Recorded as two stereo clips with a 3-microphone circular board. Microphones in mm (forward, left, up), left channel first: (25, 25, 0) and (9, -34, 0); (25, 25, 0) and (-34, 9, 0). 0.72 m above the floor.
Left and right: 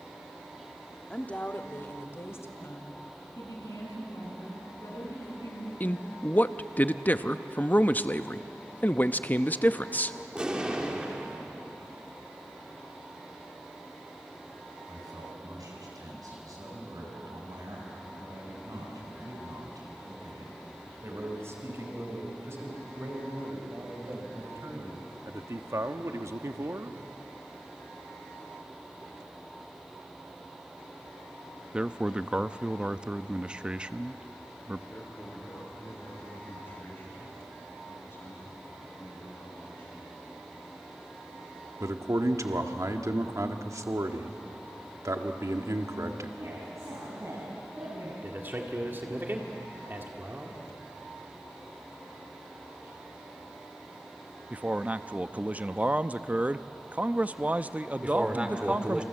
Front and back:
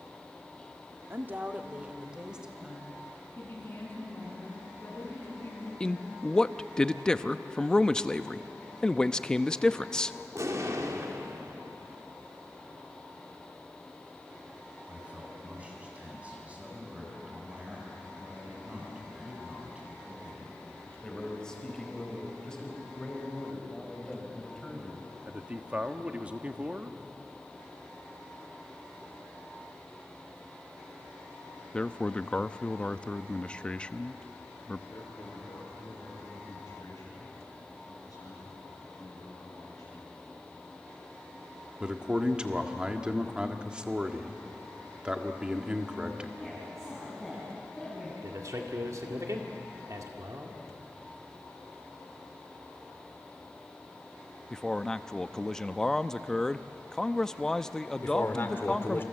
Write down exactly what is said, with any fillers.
Undoubtedly, in the days to come. In what did it differ from Roman slavery, and whence came this difference? Had the thief found what he was looking for? Therefore, the Garfield Arthur administration, or but according to a high democratic authority, that would be an incorrect. Did that strike you as significant? Asked well. Before an actual collision of arms occurred, Congress wisely adopted the compromise.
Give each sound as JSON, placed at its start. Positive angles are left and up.
{"t": 1.1, "sound": "a woman speaking", "azimuth_deg": 150, "distance_m": 1.1}
{"t": 3.4, "sound": "a woman speaking", "azimuth_deg": 70, "distance_m": 8.5}
{"t": 5.8, "sound": "a man speaking", "azimuth_deg": 80, "distance_m": 0.6}
{"t": 10.3, "sound": "an explosion", "azimuth_deg": -175, "distance_m": 2.5}
{"t": 14.9, "sound": "a man speaking", "azimuth_deg": -95, "distance_m": 6.5}
{"t": 21.0, "sound": "a man speaking", "azimuth_deg": -65, "distance_m": 4.5}
{"t": 25.3, "sound": "a man speaking", "azimuth_deg": -105, "distance_m": 1.1}
{"t": 31.7, "sound": "a man speaking", "azimuth_deg": -45, "distance_m": 0.5}
{"t": 34.9, "sound": "a man speaking", "azimuth_deg": 30, "distance_m": 9.5}
{"t": 41.8, "sound": "a man speaking", "azimuth_deg": -95, "distance_m": 1.5}
{"t": 46.4, "sound": "a woman speaking", "azimuth_deg": -75, "distance_m": 6.0}
{"t": 48.2, "sound": "a man speaking", "azimuth_deg": -155, "distance_m": 1.9}
{"t": 54.5, "sound": "a man speaking", "azimuth_deg": -60, "distance_m": 0.6}
{"t": 58.0, "sound": "a man speaking", "azimuth_deg": -35, "distance_m": 2.5}